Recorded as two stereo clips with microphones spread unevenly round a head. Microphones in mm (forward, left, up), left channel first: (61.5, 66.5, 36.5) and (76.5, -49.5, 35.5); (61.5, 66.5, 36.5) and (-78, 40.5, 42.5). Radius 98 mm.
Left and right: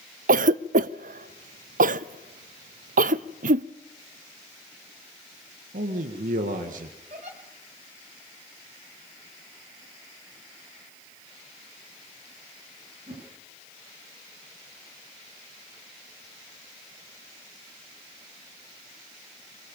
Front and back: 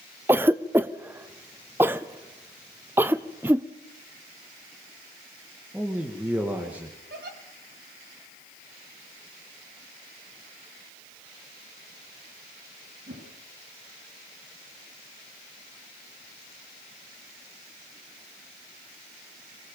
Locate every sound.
0.3 s a cough: 90° right, 0.5 m
5.7 s a man speaking: 90° right, 1.9 m
7.1 s a giggle: 135° right, 3 m
13.1 s a whoosh: 135° right, 6.5 m